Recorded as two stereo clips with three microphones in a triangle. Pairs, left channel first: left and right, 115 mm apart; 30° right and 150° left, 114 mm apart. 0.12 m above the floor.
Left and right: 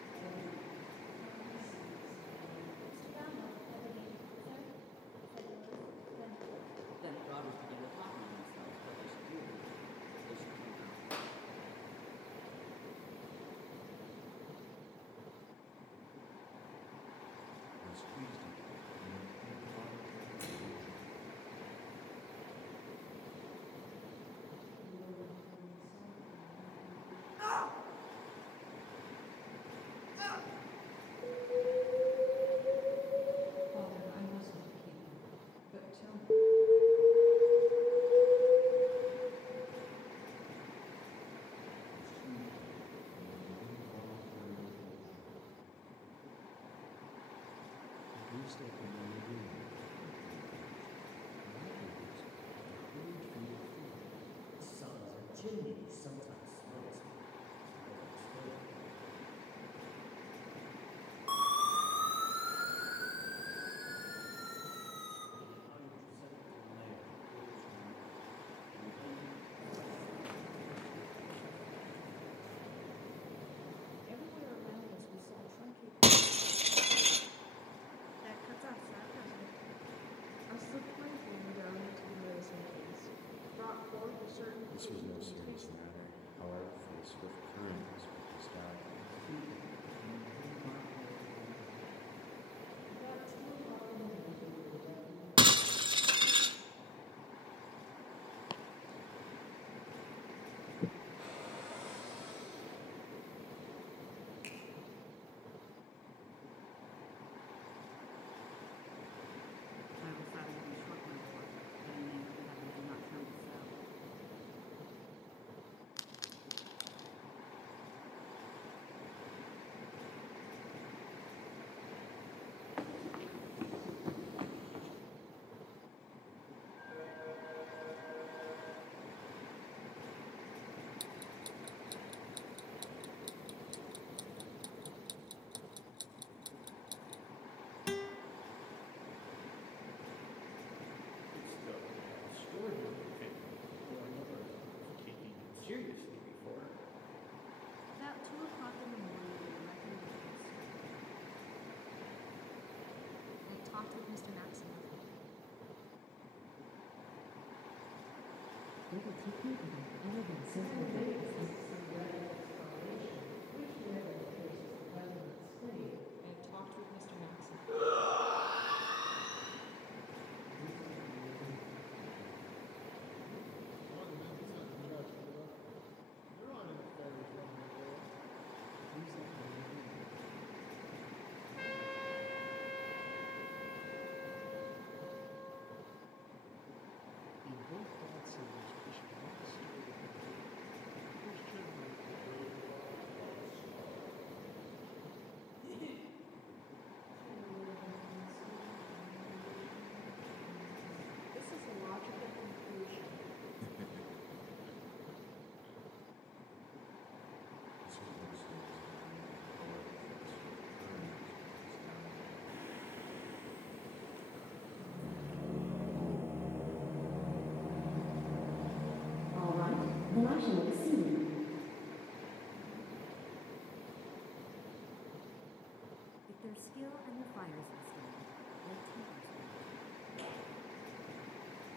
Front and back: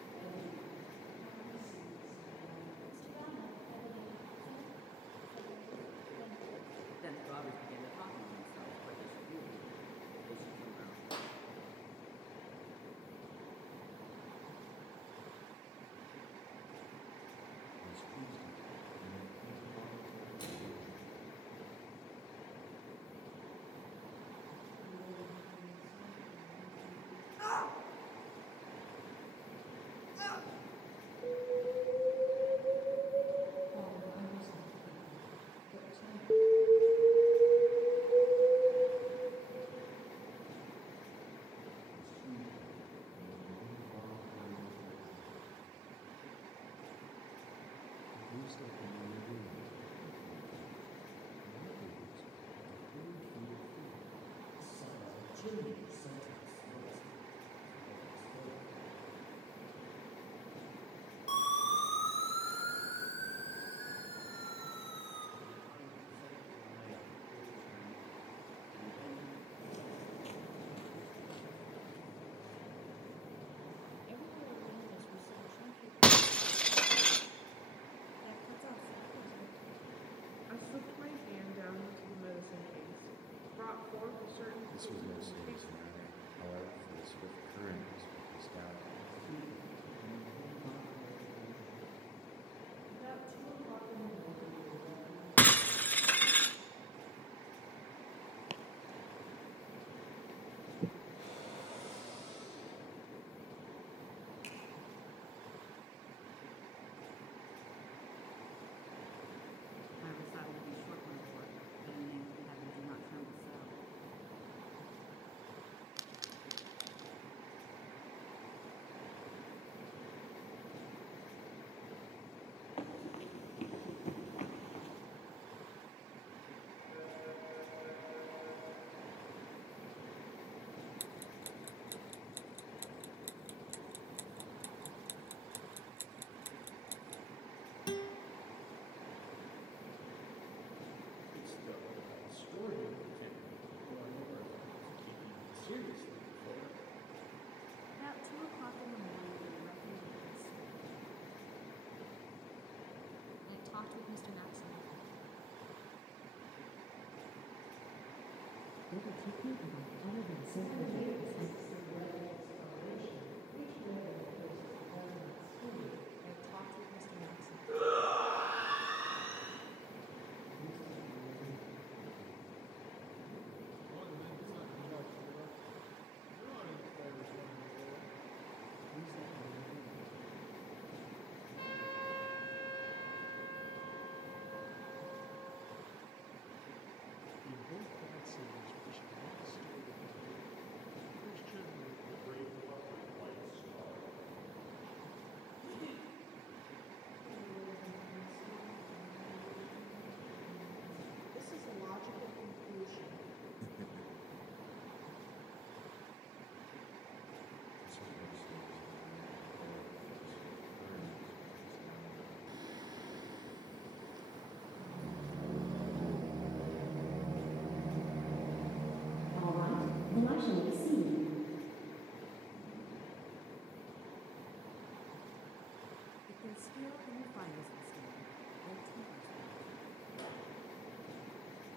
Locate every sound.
0.1 s a woman speaking: 15° left, 8.5 m
2.9 s a woman speaking: 40° right, 6 m
5.4 s running footsteps: 10° left, 8 m; by 6.9 s 5° left, 9.5 m
7.0 s a man speaking: 100° right, 3 m
11.1 s a clap: 15° left, 3.5 m
17.8 s a man speaking: 5° left, 4.5 m
20.4 s a microwave: 20° left, 6 m
24.6 s a woman speaking: 100° left, 5 m
27.4 s a shout: 55° right, 1.6 m
31.2 s an alarm: 65° left, 6 m
33.7 s a woman speaking: 10° left, 5 m
36.3 s an alarm: 145° right, 1.1 m
41.9 s a man speaking: 100° left, 6.5 m
48.1 s a man speaking: straight ahead, 2.5 m
54.6 s a man speaking: 20° right, 6 m
61.3 s a siren: 15° right, 4.5 m; by 65.3 s 5° left, 2.5 m
65.4 s a man speaking: 70° left, 7.5 m
69.6 s footsteps: 35° right, 1.4 m; by 74.0 s 35° left, 5 m
74.1 s a woman speaking: 25° right, 2.5 m
76.0 s breaking glass: 110° right, 0.6 m
78.2 s a woman speaking: 5° right, 2 m
80.5 s a woman speaking: 135° right, 2.5 m
84.7 s a man speaking: 105° left, 2.5 m
89.0 s a man speaking: 35° left, 4.5 m
92.9 s a woman speaking: 75° left, 7.5 m
95.4 s breaking glass: 100° right, 0.6 m
98.5 s chopping: 140° left, 0.7 m
101.2 s a cupboard door: 5° right, 9 m
104.4 s a finger snap: 20° right, 4.5 m
110.0 s a woman speaking: 55° right, 1.5 m
116.0 s a pop: 120° left, 1.1 m
122.8 s running footsteps: straight ahead, 2 m; by 125.0 s 65° right, 2.0 m
126.8 s a phone ringing: 20° right, 6.5 m
131.0 s ticking: 140° right, 0.5 m
137.9 s a guitar: 5° left, 0.5 m
141.3 s a man speaking: 20° left, 4 m
147.9 s a woman speaking: 145° left, 1.7 m
153.5 s a woman speaking: 50° right, 1.5 m
158.9 s a woman speaking: 65° right, 1.7 m
160.5 s a woman speaking: 10° right, 8 m
166.2 s a woman speaking: 85° left, 3.5 m
167.7 s a shout: 140° right, 6 m
170.4 s a man speaking: 15° left, 6.5 m
173.9 s a man speaking: 120° left, 3.5 m
178.8 s a man speaking: 120° right, 2.5 m
181.6 s a trumpet: straight ahead, 3 m
187.4 s a man speaking: 35° left, 1.3 m
192.1 s a man speaking: 65° left, 9.5 m
195.6 s a giggle: 30° left, 4.5 m
197.1 s a woman speaking: 100° left, 8 m
201.3 s a woman speaking: 160° right, 3.5 m
203.6 s laughter: 10° left, 1.2 m
207.8 s a man speaking: 55° right, 6.5 m
212.5 s singing: 155° right, 0.6 m
219.3 s a woman speaking: 15° right, 5 m
222.5 s a drawer: 10° right, 10 m
226.3 s a woman speaking: 30° left, 1.4 m
230.2 s a gunshot: 80° right, 1.8 m